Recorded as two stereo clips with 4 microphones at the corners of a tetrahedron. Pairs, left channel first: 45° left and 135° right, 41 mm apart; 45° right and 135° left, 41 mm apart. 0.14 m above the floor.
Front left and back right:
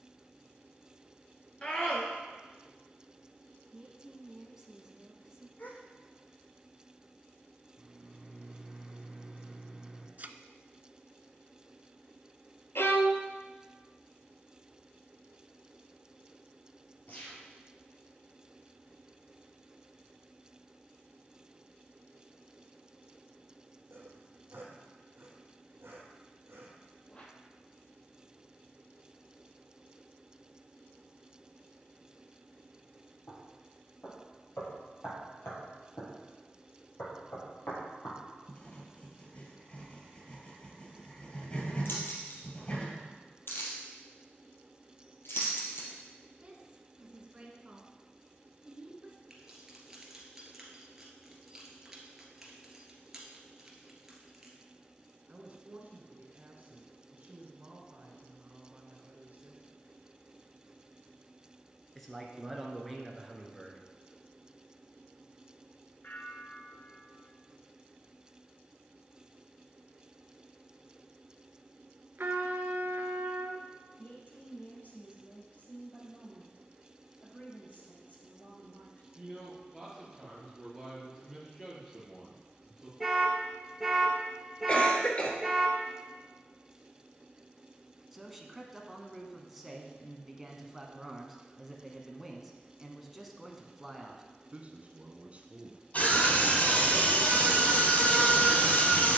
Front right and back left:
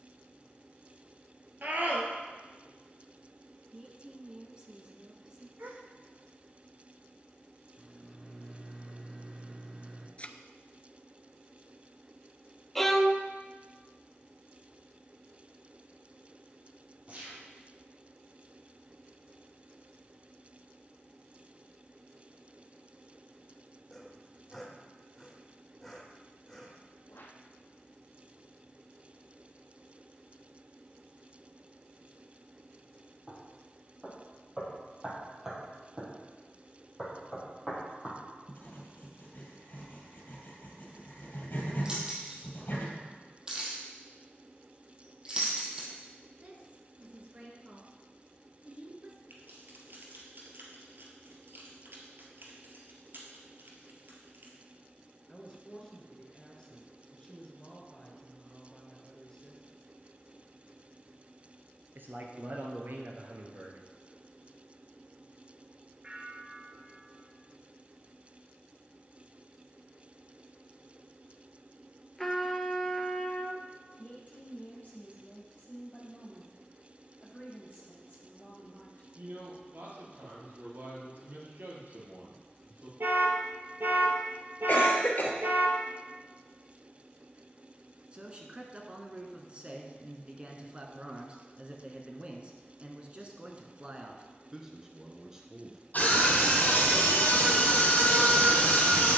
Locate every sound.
1.6 s a scream: 105° left, 2.5 m
3.7 s a woman speaking: 160° left, 1.1 m
5.6 s a gasp: 95° left, 1.6 m
7.8 s a microwave: 175° left, 1.0 m
10.2 s a thud: 95° right, 0.5 m
12.8 s a violin: 40° left, 0.7 m
17.1 s a gunshot: 80° left, 3.5 m
23.9 s sawing: 135° right, 2 m
27.1 s a whoosh: 15° right, 1.4 m
33.3 s knocking: 55° left, 2.5 m
38.5 s writing: 10° right, 2.5 m
41.9 s keys jangling: 70° left, 2.5 m
46.4 s a woman speaking: 170° left, 2 m
49.3 s keys jangling: 145° left, 2 m
55.3 s a woman speaking: 105° right, 2.0 m
62.0 s a man speaking: 130° left, 2.0 m
66.0 s a bell: 80° left, 0.9 m
72.2 s a trumpet: 125° right, 1.0 m
74.0 s a woman speaking: 10° left, 4.5 m
79.2 s a man speaking: 120° left, 3.5 m
83.0 s an alarm: 135° left, 1.6 m
84.7 s a cough: 5° right, 2.5 m
88.1 s a man speaking: 140° left, 1.4 m
94.5 s a man speaking: 160° right, 1.4 m
95.9 s a scream: straight ahead, 3.5 m